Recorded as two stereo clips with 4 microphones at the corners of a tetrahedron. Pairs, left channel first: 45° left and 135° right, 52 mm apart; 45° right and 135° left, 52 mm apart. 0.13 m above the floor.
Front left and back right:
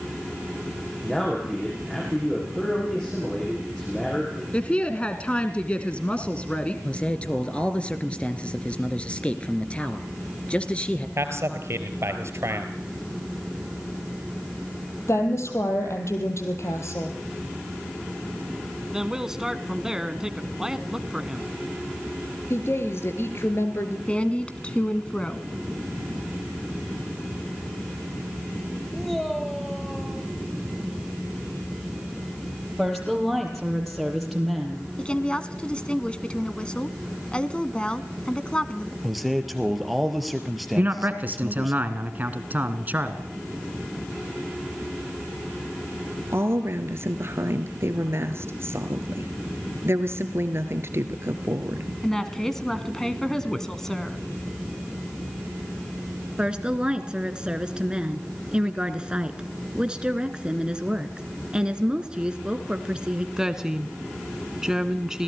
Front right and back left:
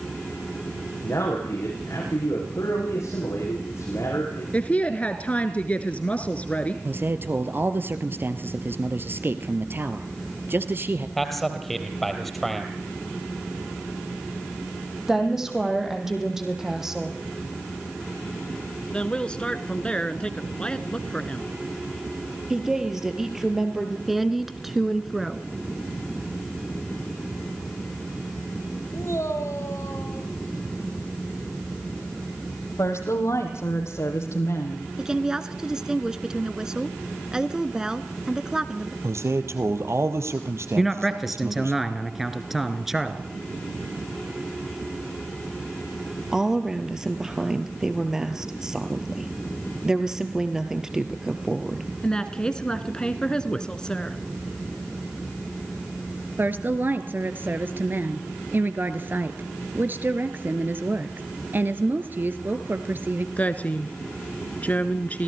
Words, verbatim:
Now repeat it after you have thoroughly assimilated this matter. If he had had time to get his muscles ready. Jose told all the circumstances of his mother's escape from the tower, just as she had, half suffocated by his triumph. Then the squire entered into the castle. Then we'll start from there and take a quiet look for him. He gazed at each remembered and bandied to and fro. First, the lights are of service to man. It can be asked to distinguish between a whistle, a little bell, and the clapping of the... Hosea told all the circumstances... Do not breakfast until nine on account of Tom and Charlie. All around us and behind, they were massed solidly. There was simply nothing to do but go forward. In that case, he'll have to pay for his whistle, sir. First, the lights are of service to man, in regard to sight, which directs him in his works, and is most useful for perceiving... thirteen. German cheese.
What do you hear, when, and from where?
1.0 s a man speaking: 30° right, 8.5 m
4.5 s a woman speaking: 5° right, 1.3 m
6.8 s a man speaking: 105° left, 2.0 m
11.2 s a man speaking: 130° right, 3.5 m
15.1 s a woman speaking: 55° left, 4 m
18.9 s a man speaking: 75° right, 1.3 m
22.5 s a woman speaking: 55° left, 3 m
24.1 s a woman speaking: 55° left, 1.4 m
28.9 s a man speaking: 40° right, 4 m
32.8 s a woman speaking: 45° right, 5 m
35.0 s a woman speaking: 80° left, 1.1 m
39.0 s a man speaking: 135° left, 2.5 m
40.8 s a man speaking: 145° right, 1.8 m
46.3 s a woman speaking: 150° right, 2 m
52.0 s a woman speaking: 15° right, 1.6 m
56.4 s a woman speaking: 160° left, 1.9 m
63.4 s a woman speaking: 70° right, 1.5 m